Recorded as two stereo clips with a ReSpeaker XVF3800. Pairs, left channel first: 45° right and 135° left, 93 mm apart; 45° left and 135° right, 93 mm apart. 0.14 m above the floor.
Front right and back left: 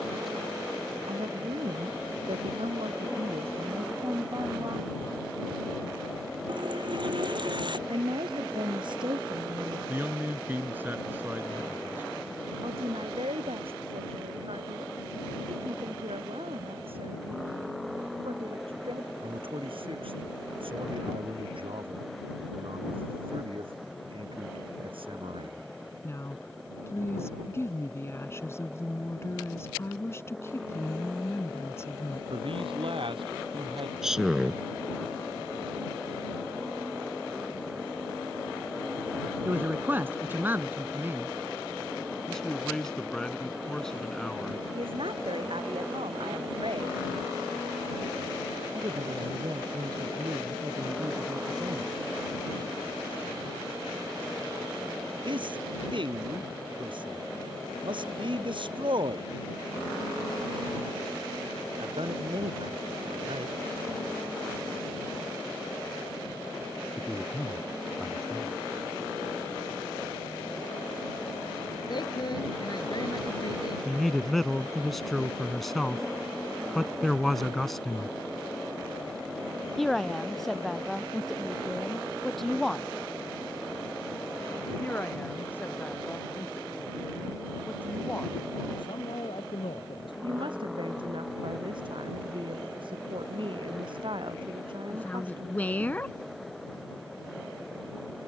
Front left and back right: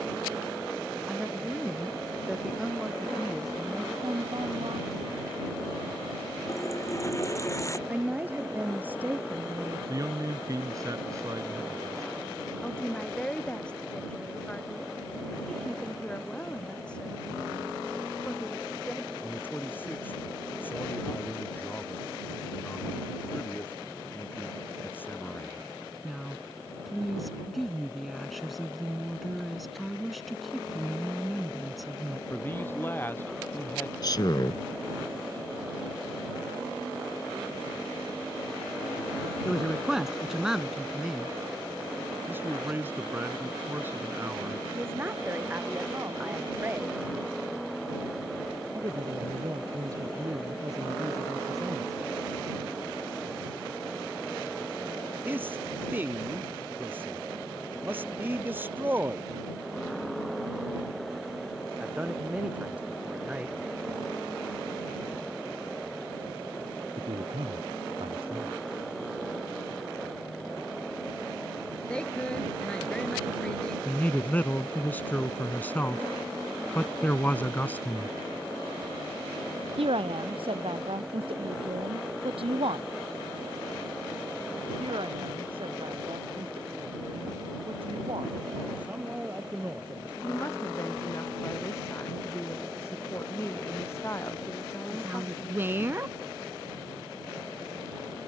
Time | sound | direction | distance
1.1 | a woman speaking | 140° left | ?
4.0 | a woman speaking | 170° right | ?
6.5 | a running tap | 100° left | ?
7.9 | a woman speaking | 155° left | ?
9.9 | a man speaking | 165° right | ?
12.6 | a woman speaking | 125° left | ?
19.2 | a man speaking | 115° left | ?
26.0 | a woman speaking | 45° right | ?
32.3 | a man speaking | 115° left | ?
34.0 | a man speaking | 55° left | ?
39.5 | a man speaking | 150° left | ?
42.3 | a man speaking | 120° right | ?
44.7 | a woman speaking | 160° left | ?
48.7 | a woman speaking | straight behind | ?
55.2 | a man speaking | 155° left | ?
61.8 | a man speaking | 150° left | ?
67.0 | a man speaking | 125° right | ?
71.9 | a woman speaking | 35° right | ?
73.8 | a man speaking | 40° left | ?
79.8 | a woman speaking | 130° right | ?
84.8 | a woman speaking | 115° right | ?
88.8 | a man speaking | 65° right | ?
90.2 | a woman speaking | 105° left | ?
94.9 | a woman speaking | 100° right | ?